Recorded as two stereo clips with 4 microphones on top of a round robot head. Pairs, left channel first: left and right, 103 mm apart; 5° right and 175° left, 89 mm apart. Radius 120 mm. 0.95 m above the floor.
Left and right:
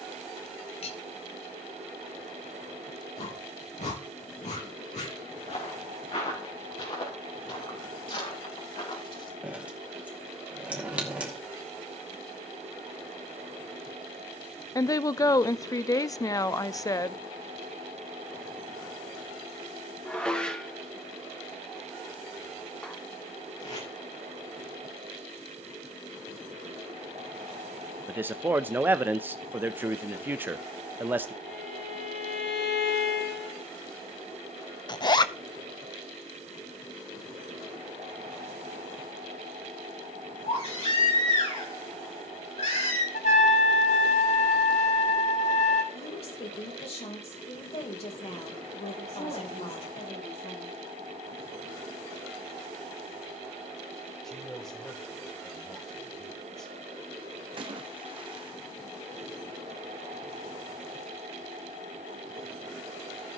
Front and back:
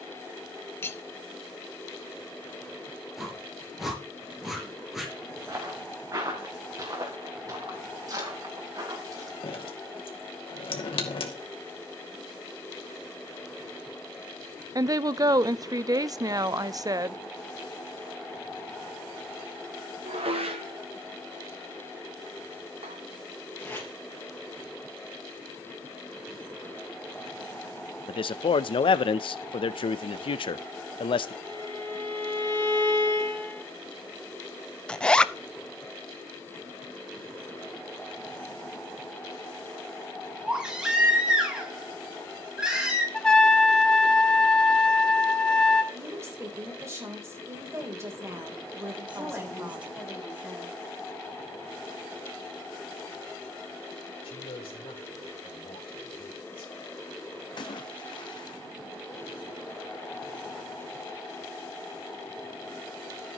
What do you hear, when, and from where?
0.8 s cutlery clinking: 60° left, 0.7 m
3.2 s a whoosh: 85° left, 5 m
5.5 s footsteps: 120° left, 4 m; by 9.3 s 125° left, 7 m
9.4 s dripping: 15° right, 2.5 m
14.8 s a woman speaking: 140° left, 0.8 m
20.1 s dishes clattering: 170° left, 1.4 m
23.6 s tape being pulled: 60° left, 6.5 m
28.1 s a man speaking: 20° right, 0.7 m
31.4 s a violin: 65° left, 7.5 m
34.9 s a zipper: 70° left, 0.9 m
40.5 s a baby crying: 90° left, 5.5 m
43.1 s a trumpet: 70° left, 0.6 m
45.9 s a woman speaking: 115° left, 3.5 m
49.1 s a woman speaking: 95° left, 6.5 m
54.2 s a man speaking: 5° left, 4 m
57.6 s a splash: 50° right, 1.2 m